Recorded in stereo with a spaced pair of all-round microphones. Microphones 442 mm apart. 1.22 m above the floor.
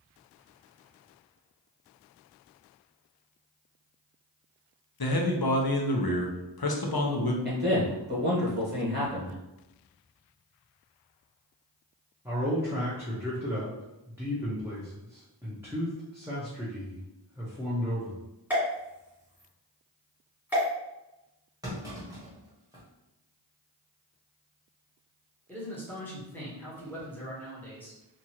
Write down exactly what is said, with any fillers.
The heavy body in the rear pressed upon the whip. And then the wonderful thing happened. Our old tracks are drifted up, deep in places, and toothed sastrugi have formed over them. It is an astonishing thing how few weapons there are nowadays.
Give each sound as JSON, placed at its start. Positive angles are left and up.
{"t": 5.0, "sound": "a man speaking", "side_deg": 55, "distance_m": 0.6}
{"t": 7.5, "sound": "a man speaking", "side_deg": -25, "distance_m": 1.3}
{"t": 12.2, "sound": "a man speaking", "side_deg": -5, "distance_m": 0.6}
{"t": 18.5, "sound": "a pop", "side_deg": -5, "distance_m": 1.6}
{"t": 21.6, "sound": "a clunk", "side_deg": -10, "distance_m": 1.0}
{"t": 25.5, "sound": "a man speaking", "side_deg": 5, "distance_m": 1.1}